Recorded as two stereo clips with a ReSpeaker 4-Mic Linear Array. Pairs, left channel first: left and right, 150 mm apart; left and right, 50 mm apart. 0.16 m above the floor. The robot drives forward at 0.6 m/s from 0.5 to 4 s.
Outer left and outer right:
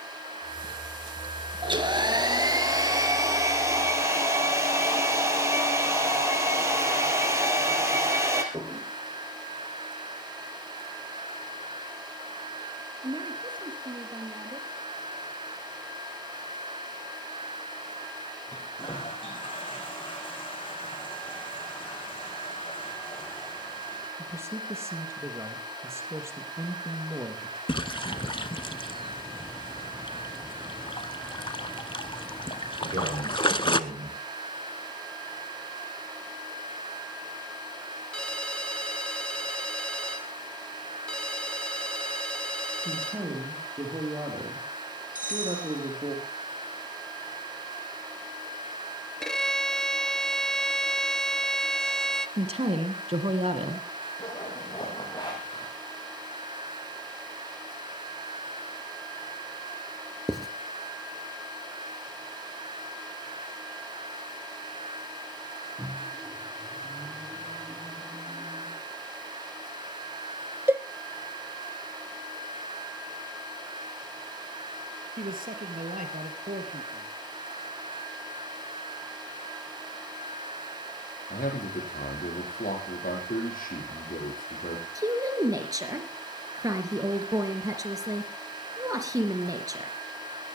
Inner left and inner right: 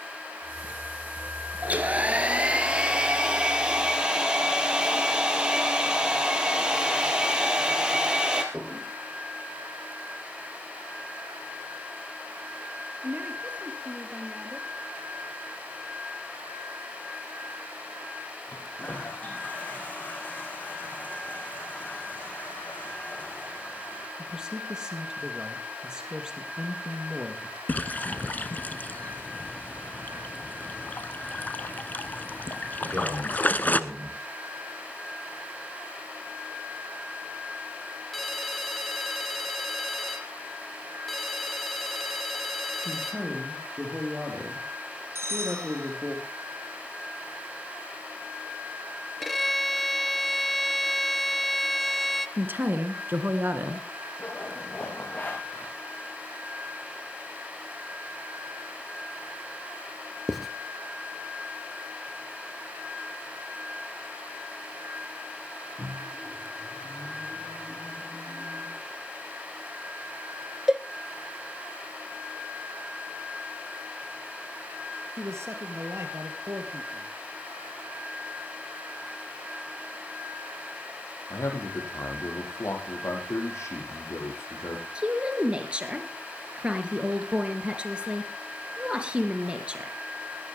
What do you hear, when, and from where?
1.6 s a hair dryer: 35° right (ahead or behind), 1.6 m; by 8.4 s 20° right (ahead or behind), 3 m
8.5 s dishes clattering: 20° right (ahead or behind), 2.5 m
13.0 s a woman speaking: 30° right (ahead or behind), 3.5 m
18.5 s a toilet flushing: 35° left (ahead or behind), 5 m
24.2 s a man speaking: 15° right (ahead or behind), 4 m
27.7 s a splash: 35° left (ahead or behind), 0.8 m
32.8 s a man speaking: 65° right (ahead or behind), 8 m
38.1 s a ringtone: 5° left (ahead or behind), 2.5 m
42.9 s a woman speaking: 30° right (ahead or behind), 4 m
45.1 s a bell: 65° right (ahead or behind), 3.5 m
49.2 s a violin: 5° left (ahead or behind), 0.6 m
52.4 s a woman speaking: 45° right (ahead or behind), 2.0 m
54.2 s a zipper: 30° left (ahead or behind), 6 m
60.3 s writing: centre (ahead or behind), 1.4 m
65.8 s a microwave: 10° right (ahead or behind), 4.5 m
70.7 s a cowbell: 15° right (ahead or behind), 0.6 m
75.2 s a man speaking: 70° right (ahead or behind), 3.5 m
81.3 s a man speaking: 70° left (ahead or behind), 6 m
85.0 s a woman speaking: 25° right (ahead or behind), 3 m